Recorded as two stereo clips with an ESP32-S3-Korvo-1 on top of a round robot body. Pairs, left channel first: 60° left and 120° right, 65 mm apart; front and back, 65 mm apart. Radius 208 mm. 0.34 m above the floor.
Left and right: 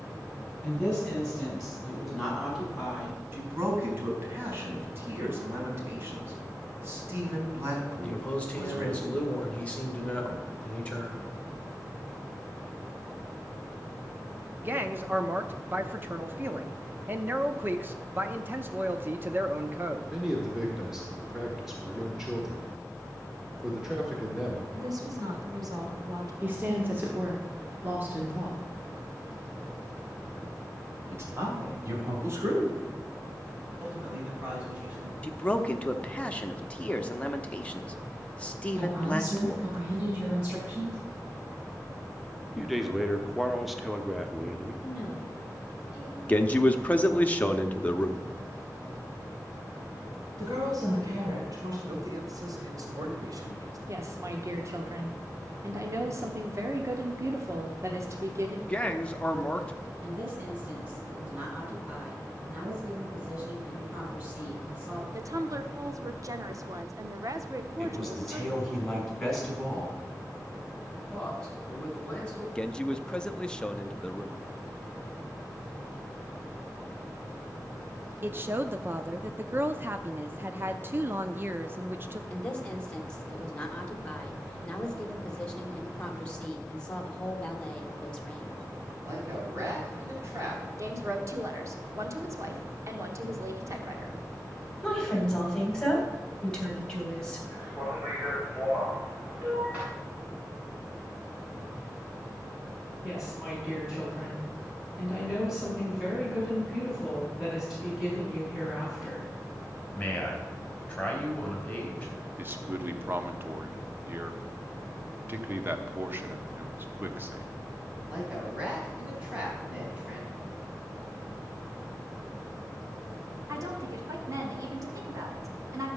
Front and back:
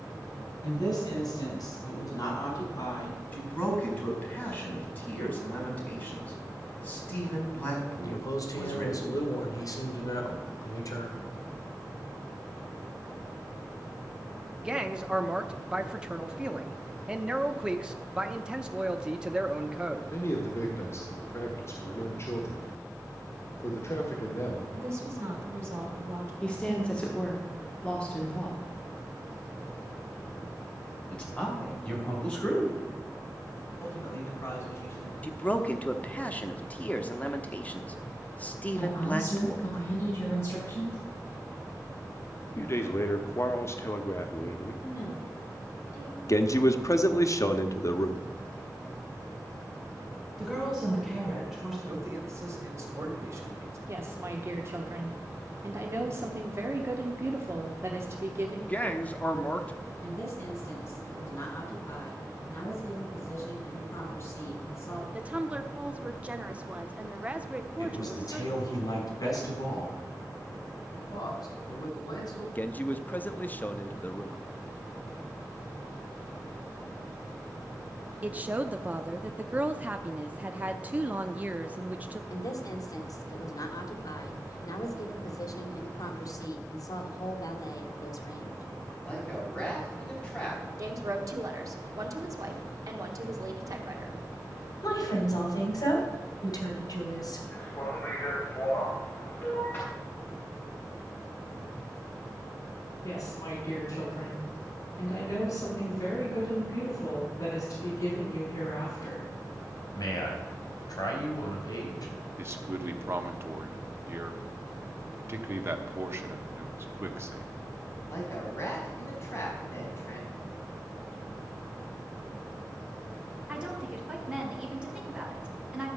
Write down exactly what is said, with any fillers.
In this instance, it was not occupied. She broke into a passion of tears and lamentations. Stephen Blackpool. The Philistines ran so little, and he seemed to know. In return. Gangs are marked by fraternal feeling, and narrow cliques by intense loyalty to their own code. Many of the victims of the practice were young children. For the traffic of them, this was not the result of love. He stands, as it were, lost in thought. It's I, your Uncle Scrooge. Ultimately, the prize was used. She broke into a passion of tears and lamentations. Stephen Blackpool. Comprehended your instructions? A few days later, Quarles telegraphed me. Mm-hmm. Genji was presently shown into the room. The girls in the carriage must put the emphasis in subordination. Yes, my dear children. And I know something very good and beautiful that is to be given. Gangs are marked. In this instance, it was not occupied, and I was given position in the proper seat and saw. The tumbler fulls were generous ones, and the raspberry cordial. It was the tale he liked best of all. Genji was presently shown into the room. It showed the father that the girl's happiness had had two long years in which to... In this instance, it was not occupied, and I was given position in the proper seat and saw the whole ballet of its range. Like a rat in a trap. James wrote two letters, one to his wife, and one to his lady typewriter. My friends all think so, returned Julius. Yes, my dear children. And I know something very good and beautiful that is to be given you hereafter. May I try you on a page? It's goodly promontory here, particularly that portion of it that was quicksand. Like a rat in a trap, Ned Trent. I don't think it quite manly even to think about it, and I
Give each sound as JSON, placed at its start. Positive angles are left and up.
{"t": 0.6, "sound": "a woman speaking", "azimuth_deg": -15, "distance_m": 6.0}
{"t": 3.3, "sound": "a man speaking", "azimuth_deg": -65, "distance_m": 5.0}
{"t": 8.0, "sound": "a man speaking", "azimuth_deg": -5, "distance_m": 2.0}
{"t": 14.6, "sound": "a man speaking", "azimuth_deg": -115, "distance_m": 1.1}
{"t": 20.1, "sound": "a man speaking", "azimuth_deg": -40, "distance_m": 1.8}
{"t": 24.7, "sound": "a woman speaking", "azimuth_deg": -130, "distance_m": 3.5}
{"t": 26.4, "sound": "a woman speaking", "azimuth_deg": -70, "distance_m": 2.0}
{"t": 31.1, "sound": "a man speaking", "azimuth_deg": -75, "distance_m": 3.0}
{"t": 33.8, "sound": "a man speaking", "azimuth_deg": -50, "distance_m": 4.5}
{"t": 35.2, "sound": "a man speaking", "azimuth_deg": 25, "distance_m": 1.3}
{"t": 38.8, "sound": "a woman speaking", "azimuth_deg": -45, "distance_m": 5.5}
{"t": 42.6, "sound": "a man speaking", "azimuth_deg": -30, "distance_m": 1.1}
{"t": 44.8, "sound": "a woman speaking", "azimuth_deg": -40, "distance_m": 6.0}
{"t": 46.3, "sound": "a man speaking", "azimuth_deg": 0, "distance_m": 1.2}
{"t": 50.4, "sound": "a woman speaking", "azimuth_deg": -95, "distance_m": 4.0}
{"t": 51.9, "sound": "a man speaking", "azimuth_deg": -140, "distance_m": 3.0}
{"t": 53.9, "sound": "a woman speaking", "azimuth_deg": -140, "distance_m": 1.3}
{"t": 58.7, "sound": "a man speaking", "azimuth_deg": 20, "distance_m": 1.4}
{"t": 60.0, "sound": "a woman speaking", "azimuth_deg": -50, "distance_m": 5.0}
{"t": 65.1, "sound": "a woman speaking", "azimuth_deg": -115, "distance_m": 1.2}
{"t": 67.8, "sound": "a man speaking", "azimuth_deg": -25, "distance_m": 4.5}
{"t": 71.0, "sound": "a man speaking", "azimuth_deg": -15, "distance_m": 4.0}
{"t": 72.5, "sound": "a man speaking", "azimuth_deg": 0, "distance_m": 0.9}
{"t": 78.2, "sound": "a woman speaking", "azimuth_deg": -135, "distance_m": 0.9}
{"t": 82.3, "sound": "a woman speaking", "azimuth_deg": -15, "distance_m": 2.0}
{"t": 89.0, "sound": "a man speaking", "azimuth_deg": -70, "distance_m": 4.5}
{"t": 90.8, "sound": "a woman speaking", "azimuth_deg": -155, "distance_m": 2.0}
{"t": 94.8, "sound": "a woman speaking", "azimuth_deg": -20, "distance_m": 3.5}
{"t": 97.5, "sound": "a man speaking", "azimuth_deg": -55, "distance_m": 3.5}
{"t": 103.0, "sound": "a woman speaking", "azimuth_deg": -40, "distance_m": 6.0}
{"t": 109.9, "sound": "a man speaking", "azimuth_deg": -10, "distance_m": 3.5}
{"t": 112.4, "sound": "a man speaking", "azimuth_deg": -155, "distance_m": 1.5}
{"t": 118.1, "sound": "a man speaking", "azimuth_deg": -50, "distance_m": 3.5}
{"t": 123.5, "sound": "a woman speaking", "azimuth_deg": -105, "distance_m": 2.5}